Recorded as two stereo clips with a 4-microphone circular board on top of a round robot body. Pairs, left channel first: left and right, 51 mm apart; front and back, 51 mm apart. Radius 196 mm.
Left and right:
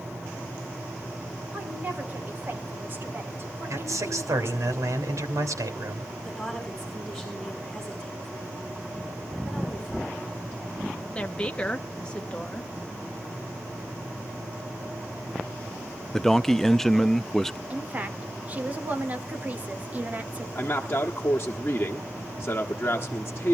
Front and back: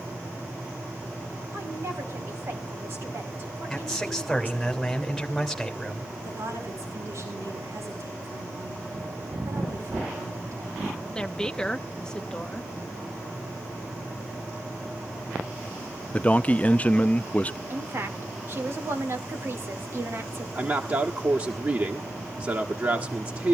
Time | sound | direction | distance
1.5 | a woman speaking | 155° right | 4.5 m
3.7 | a man speaking | 85° right | 3.5 m
6.2 | a woman speaking | 175° left | 6.5 m
11.1 | a woman speaking | 55° left | 1.1 m
16.1 | a man speaking | 15° left | 0.8 m
17.7 | a woman speaking | 150° right | 2 m
20.6 | a man speaking | 140° left | 1.8 m